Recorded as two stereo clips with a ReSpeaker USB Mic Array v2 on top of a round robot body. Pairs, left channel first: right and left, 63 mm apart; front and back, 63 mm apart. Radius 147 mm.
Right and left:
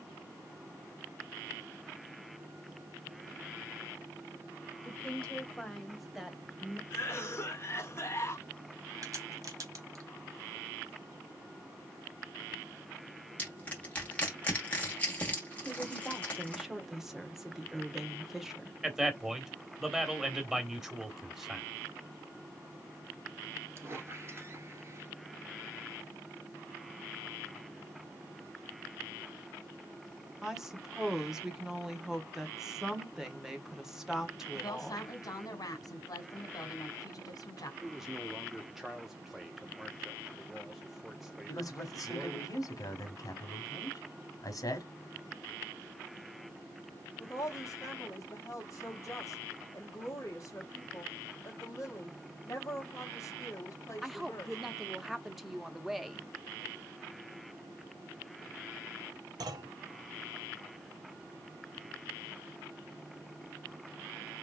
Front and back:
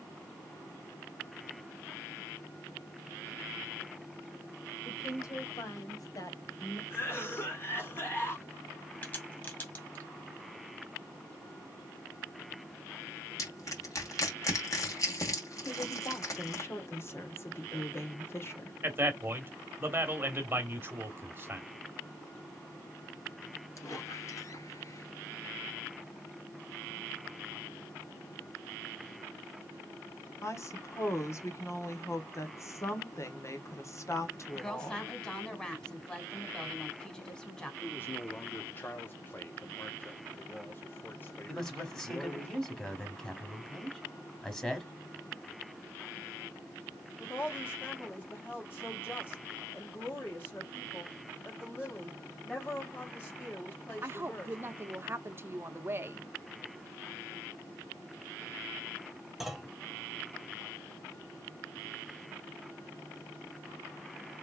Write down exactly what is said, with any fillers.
The printer finds that he will be back very shortly, sir, said the urbane Fisher. At that point, the battle ended by mutual consent. I suppose we can only hope that something may put a stop to it all. The girls silently donned their wraps and fled from the building like fugitives from justice. It was no longer child's play to march up to the walls of Fort Slater. It was worth some good years ago then, Captain Woodcote, I said. With all these families beheld so just and glorious her people, that the lily never upon the spear was placed. I hope that nothing will happen to you on the way.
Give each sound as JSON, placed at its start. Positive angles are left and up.
{"t": 4.8, "sound": "a woman speaking", "azimuth_deg": -25, "distance_m": 2.0}
{"t": 6.9, "sound": "a cough", "azimuth_deg": -45, "distance_m": 1.7}
{"t": 9.0, "sound": "a crack", "azimuth_deg": 60, "distance_m": 2.0}
{"t": 13.4, "sound": "crushing", "azimuth_deg": -25, "distance_m": 2.5}
{"t": 15.7, "sound": "a woman speaking", "azimuth_deg": 5, "distance_m": 1.6}
{"t": 18.8, "sound": "a man speaking", "azimuth_deg": 165, "distance_m": 1.8}
{"t": 23.8, "sound": "a squeak", "azimuth_deg": 35, "distance_m": 1.5}
{"t": 30.4, "sound": "a woman speaking", "azimuth_deg": 10, "distance_m": 1.7}
{"t": 34.5, "sound": "a woman speaking", "azimuth_deg": -80, "distance_m": 2.5}
{"t": 37.8, "sound": "a man speaking", "azimuth_deg": 5, "distance_m": 1.2}
{"t": 41.5, "sound": "a man speaking", "azimuth_deg": -80, "distance_m": 2.5}
{"t": 47.2, "sound": "a woman speaking", "azimuth_deg": -55, "distance_m": 2.5}
{"t": 54.0, "sound": "a woman speaking", "azimuth_deg": 175, "distance_m": 1.0}
{"t": 59.4, "sound": "a clunk", "azimuth_deg": 90, "distance_m": 1.2}